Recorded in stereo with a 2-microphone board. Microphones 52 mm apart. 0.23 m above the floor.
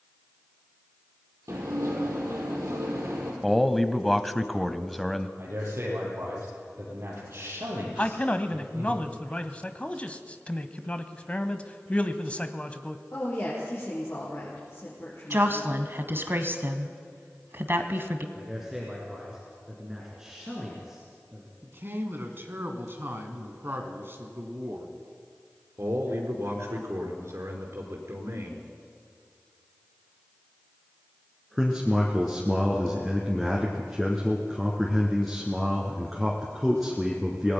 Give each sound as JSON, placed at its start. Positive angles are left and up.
{"t": 1.5, "sound": "dishes clattering", "side_deg": -80, "distance_m": 5.0}
{"t": 3.4, "sound": "a man speaking", "side_deg": 5, "distance_m": 1.0}
{"t": 5.4, "sound": "a man speaking", "side_deg": -55, "distance_m": 7.5}
{"t": 8.0, "sound": "a man speaking", "side_deg": 25, "distance_m": 1.1}
{"t": 13.1, "sound": "a woman speaking", "side_deg": 55, "distance_m": 5.5}
{"t": 15.3, "sound": "a woman speaking", "side_deg": -45, "distance_m": 1.7}
{"t": 18.4, "sound": "a man speaking", "side_deg": -10, "distance_m": 3.0}
{"t": 21.6, "sound": "a man speaking", "side_deg": -45, "distance_m": 2.5}
{"t": 25.8, "sound": "a man speaking", "side_deg": -60, "distance_m": 4.0}
{"t": 31.6, "sound": "a man speaking", "side_deg": 0, "distance_m": 2.5}